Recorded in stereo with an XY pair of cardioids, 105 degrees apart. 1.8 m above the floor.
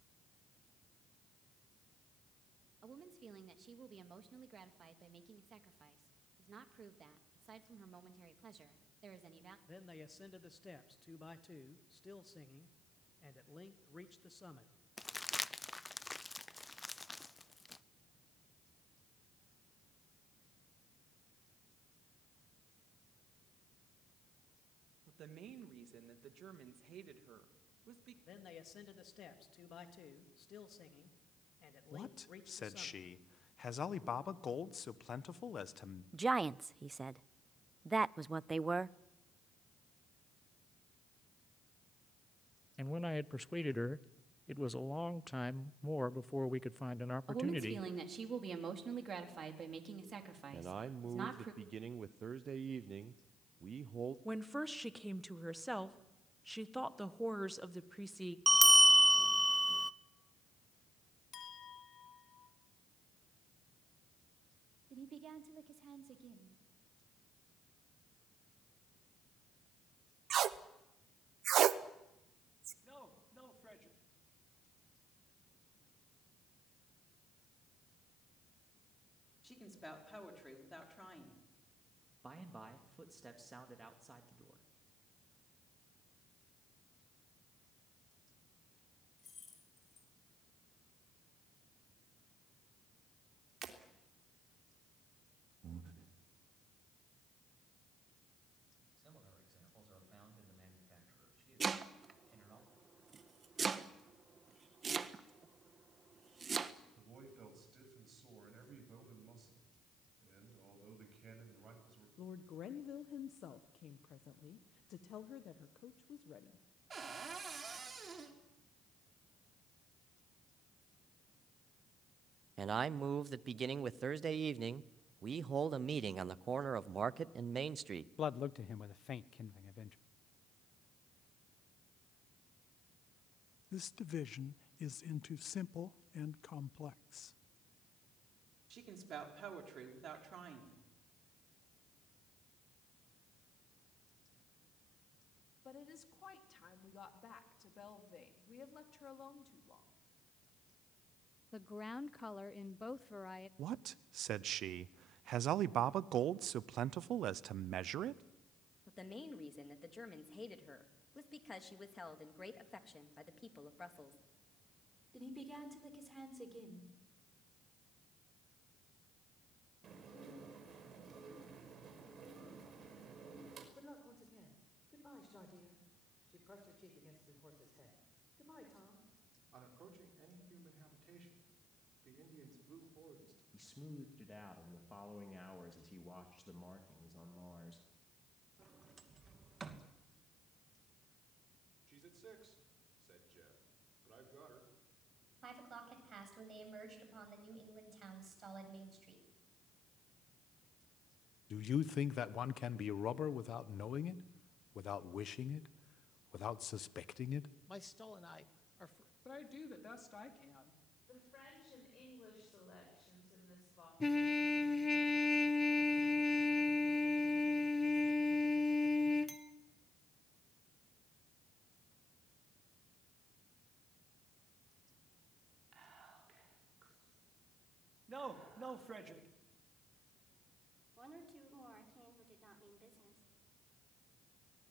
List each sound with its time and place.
2.8 s a woman speaking: 45° right, 2.5 m
9.7 s a man speaking: 20° left, 1.5 m
15.0 s crumpling: 15° left, 0.6 m
25.1 s a woman speaking: 65° right, 2.5 m
28.2 s a man speaking: 65° left, 3 m
31.9 s a man speaking: 45° left, 1.2 m
36.1 s a woman speaking: 20° right, 0.6 m
42.8 s a man speaking: 10° left, 0.8 m
47.3 s a woman speaking: 45° right, 4 m
50.5 s a man speaking: 45° right, 0.8 m
54.2 s a woman speaking: 5° right, 1.3 m
58.5 s a bell: straight ahead, 0.7 m
61.3 s a clink: 65° left, 3 m
64.9 s a woman speaking: 55° right, 3 m
70.3 s tape being pulled: 65° right, 1.0 m
72.8 s a man speaking: straight ahead, 4.5 m
79.4 s a woman speaking: 5° left, 5.5 m
82.2 s a man speaking: 20° right, 2.5 m
89.2 s keys jangling: 40° left, 6 m
93.6 s breaking glass: 55° right, 3.5 m
95.6 s breathing: 50° right, 2.5 m
99.0 s a man speaking: 25° right, 10 m
101.6 s chopping: 40° right, 1.5 m
107.0 s a man speaking: 45° right, 9.5 m
112.2 s a woman speaking: 65° left, 1.4 m
116.9 s a cupboard door: 35° right, 4 m
122.6 s a man speaking: 40° right, 0.9 m
128.2 s a man speaking: 55° left, 0.7 m
133.7 s a man speaking: 60° left, 0.5 m
138.7 s a woman speaking: 60° right, 5 m
145.7 s a woman speaking: 50° left, 3.5 m
151.5 s a woman speaking: 20° left, 0.9 m
153.6 s a man speaking: 70° right, 0.8 m
158.9 s a woman speaking: 25° left, 3 m
165.1 s a woman speaking: 5° right, 5.5 m
169.8 s dishes clattering: 50° right, 5.5 m
173.8 s a man speaking: 20° left, 5 m
179.5 s a man speaking: 50° right, 6 m
183.5 s a man speaking: 15° left, 2 m
188.6 s a sliding door: 35° right, 2.5 m
191.9 s a man speaking: 45° right, 6.5 m
195.4 s a woman speaking: 40° right, 9 m
201.5 s a man speaking: 60° left, 1.1 m
207.7 s a man speaking: 20° left, 1.8 m
209.2 s a woman speaking: 30° left, 4.5 m
211.1 s a woman speaking: 50° left, 8.5 m
214.0 s a trumpet: 20° left, 1.0 m
219.3 s a clink: 20° right, 2.5 m
225.7 s whispering: 50° right, 5.5 m
228.1 s a man speaking: 30° right, 4 m
231.0 s a woman speaking: 15° right, 6 m